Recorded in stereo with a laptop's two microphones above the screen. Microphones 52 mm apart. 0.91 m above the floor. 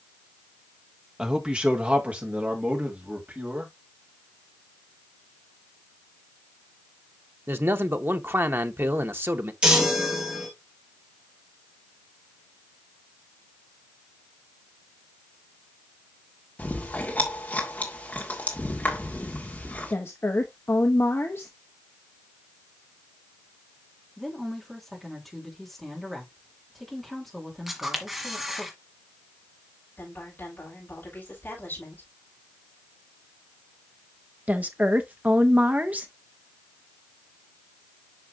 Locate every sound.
1.2 s a man speaking: 20° right (ahead or behind), 1.0 m; by 3.7 s 35° right (ahead or behind), 2.5 m
7.5 s a man speaking: 50° right (ahead or behind), 0.9 m
9.6 s a chime: 20° right (ahead or behind), 3 m
16.6 s chewing: 35° left (ahead or behind), 1.7 m
19.9 s a woman speaking: 50° left (ahead or behind), 0.8 m
24.2 s a woman speaking: centre (ahead or behind), 2 m
27.7 s a camera shutter: 5° right (ahead or behind), 1.6 m
30.0 s a woman speaking: 40° left (ahead or behind), 6 m
34.5 s a woman speaking: 30° right (ahead or behind), 0.8 m